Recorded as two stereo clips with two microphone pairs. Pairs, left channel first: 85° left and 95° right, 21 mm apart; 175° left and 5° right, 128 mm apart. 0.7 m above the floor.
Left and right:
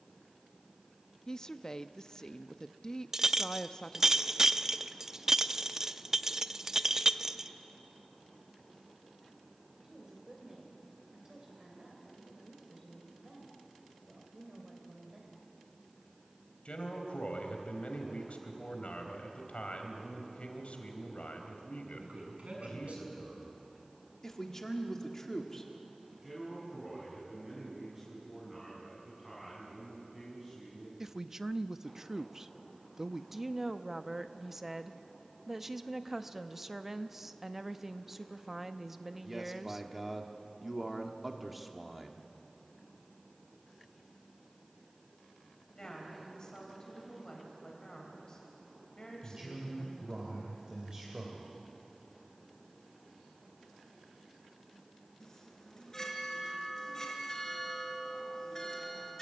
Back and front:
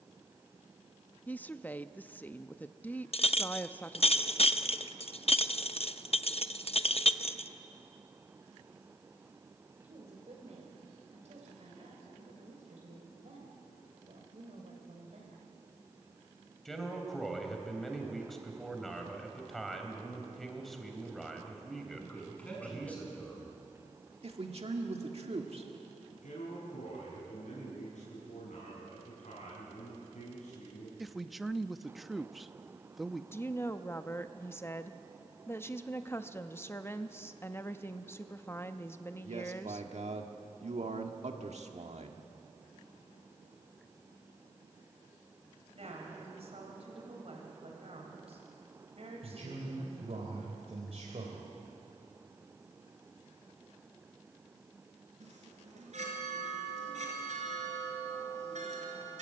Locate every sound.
1.3 s a woman speaking: 120° left, 0.5 m
3.1 s a clink: 160° right, 0.5 m
9.8 s a woman speaking: 35° right, 3 m
16.6 s a man speaking: 85° left, 3 m
22.0 s a man speaking: 105° right, 6.5 m
24.2 s a man speaking: 15° left, 1.7 m
26.2 s a man speaking: 170° right, 6.5 m
31.0 s a man speaking: 100° right, 0.6 m
33.3 s a woman speaking: 145° right, 0.8 m
39.2 s a man speaking: 15° right, 1.6 m
45.8 s a woman speaking: 30° left, 4 m
49.2 s a man speaking: 40° right, 2.5 m
55.2 s a chime: 20° left, 4 m